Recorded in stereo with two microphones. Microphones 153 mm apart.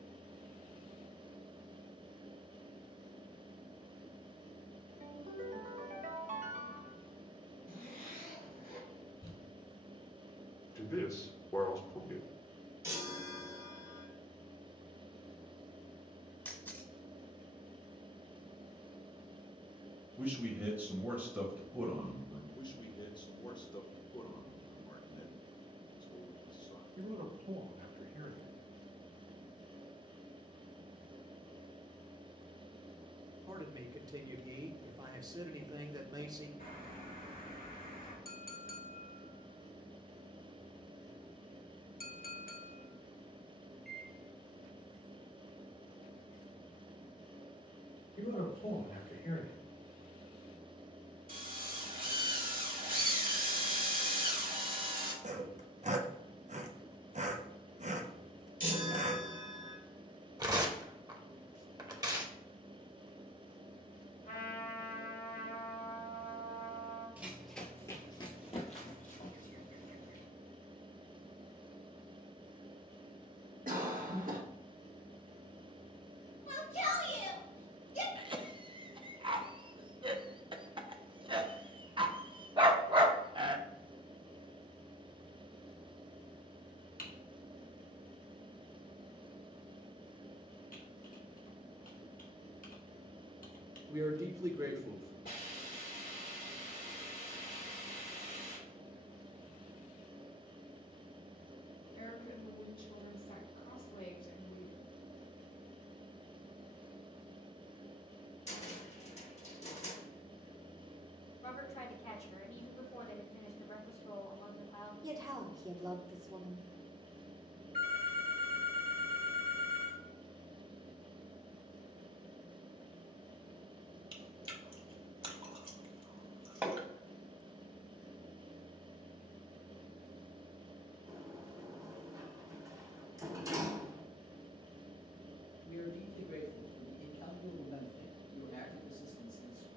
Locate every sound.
5.0 s a ringtone: 60° right (ahead or behind), 0.7 m
7.7 s a zipper: 75° left (ahead or behind), 2.5 m
9.2 s crumpling: 40° left (ahead or behind), 1.4 m
10.8 s a man speaking: 25° left (ahead or behind), 0.9 m
12.8 s a chime: 15° right (ahead or behind), 0.8 m
16.4 s a camera shutter: 15° left (ahead or behind), 1.3 m
20.2 s a man speaking: 15° right (ahead or behind), 1.1 m
22.6 s a man speaking: 30° left (ahead or behind), 0.9 m
27.0 s a man speaking: 55° right (ahead or behind), 0.8 m
33.5 s a man speaking: 25° right (ahead or behind), 0.7 m
36.6 s a bird: 75° left (ahead or behind), 2.5 m
38.2 s a clink: 75° left (ahead or behind), 0.7 m
43.9 s a microwave: centre (ahead or behind), 0.7 m
48.2 s a man speaking: 80° left, 3 m
51.3 s a drill: 70° right (ahead or behind), 1.5 m
55.2 s sawing: 50° right (ahead or behind), 0.6 m
58.6 s a chime: 65° right (ahead or behind), 2 m
60.4 s tearing paper: 25° right (ahead or behind), 0.8 m
64.2 s a trumpet: 75° left (ahead or behind), 2.5 m
67.2 s running footsteps: 10° right (ahead or behind), 1.2 m; by 70.2 s 60° left (ahead or behind), 2.5 m
73.7 s a cough: 65° right (ahead or behind), 1.3 m
76.5 s a shout: 75° left (ahead or behind), 3 m
78.2 s a cough: 35° right (ahead or behind), 0.5 m
82.6 s a dog barking: 35° right (ahead or behind), 0.7 m
87.0 s typing on a keyboard: 65° left (ahead or behind), 1.1 m
93.9 s a man speaking: 20° right (ahead or behind), 0.9 m
95.2 s a hiss: 85° left, 2.5 m
102.0 s a woman speaking: 70° left (ahead or behind), 1.9 m
108.5 s a cupboard door: 45° left (ahead or behind), 0.9 m
111.4 s a woman speaking: 45° left (ahead or behind), 1.1 m
115.0 s a woman speaking: 25° right (ahead or behind), 0.9 m
117.7 s a phone ringing: 75° right (ahead or behind), 1.8 m
124.1 s chewing: 35° right (ahead or behind), 1.1 m
126.6 s hammering: 10° right (ahead or behind), 1.0 m
131.1 s a sliding door: 25° right (ahead or behind), 0.6 m
135.7 s a man speaking: 50° left (ahead or behind), 1.8 m